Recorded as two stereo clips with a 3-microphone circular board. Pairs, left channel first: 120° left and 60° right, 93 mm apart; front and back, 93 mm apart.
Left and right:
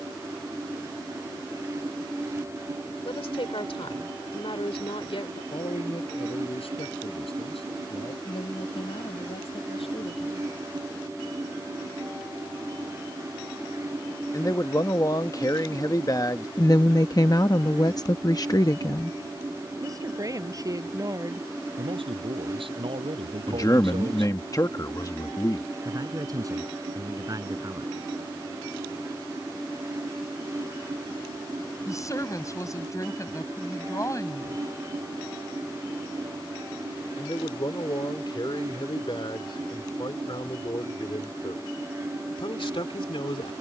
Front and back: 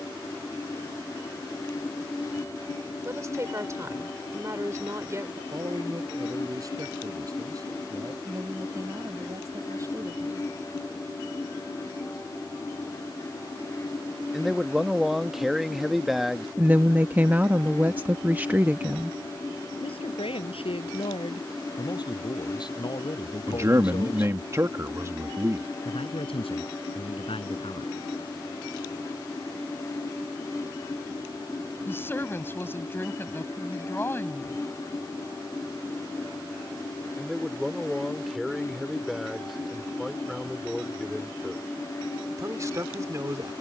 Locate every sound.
3.0 s a woman speaking: 125° left
5.5 s a man speaking: 130° left
8.2 s a woman speaking: 125° left
14.3 s a man speaking: 95° left
16.6 s a woman speaking: 120° left
19.8 s a woman speaking: 10° right
21.8 s a man speaking: 40° right
23.5 s a man speaking: 140° left
25.9 s a man speaking: 10° right
31.9 s a woman speaking: 65° left
37.2 s a man speaking: 90° left
42.4 s a man speaking: 125° left